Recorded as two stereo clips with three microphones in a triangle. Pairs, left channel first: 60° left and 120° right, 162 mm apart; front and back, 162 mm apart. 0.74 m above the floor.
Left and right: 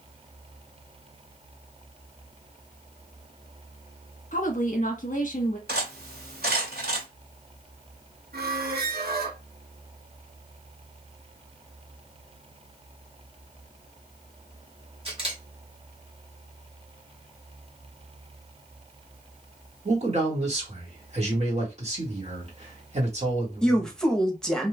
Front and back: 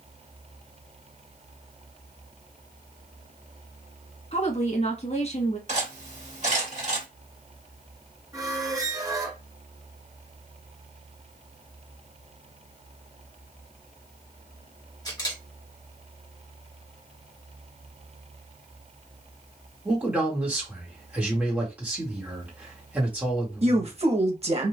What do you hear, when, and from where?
4.3 s a woman speaking: 40° left, 1.1 m
5.7 s cutlery clinking: 140° right, 1.6 m
8.3 s a squeak: 110° right, 0.8 m
15.1 s a camera shutter: 65° right, 1.5 m
19.9 s a man speaking: 105° right, 1.4 m
23.6 s a woman speaking: 145° left, 0.9 m